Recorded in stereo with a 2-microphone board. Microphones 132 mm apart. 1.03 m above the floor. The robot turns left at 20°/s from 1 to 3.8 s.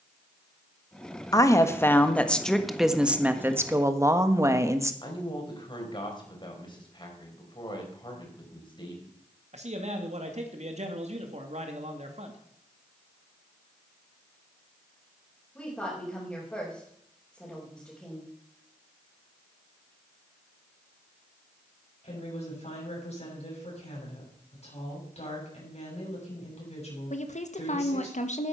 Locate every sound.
1.3 s a woman speaking: 25° left, 1.3 m; by 4.9 s 20° right, 1.3 m
5.0 s a man speaking: 35° left (ahead or behind), 4 m
9.5 s a man speaking: 55° right (ahead or behind), 1.9 m
15.6 s a woman speaking: 10° left (ahead or behind), 4.5 m
22.0 s a woman speaking: 50° left (ahead or behind), 7.5 m
27.1 s a woman speaking: 60° left (ahead or behind), 1.5 m